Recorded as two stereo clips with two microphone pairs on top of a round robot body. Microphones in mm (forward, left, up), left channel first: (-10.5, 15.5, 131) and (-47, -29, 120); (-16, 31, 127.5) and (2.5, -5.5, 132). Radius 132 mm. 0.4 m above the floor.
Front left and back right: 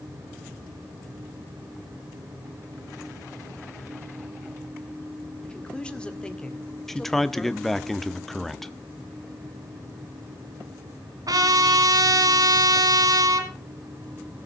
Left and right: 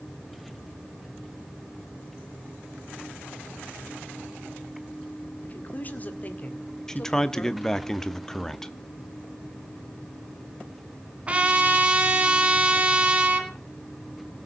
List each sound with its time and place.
5.4 s a man speaking: 130° left, 2.0 m
6.9 s a man speaking: 155° left, 0.9 m
11.3 s a trumpet: 120° right, 2.0 m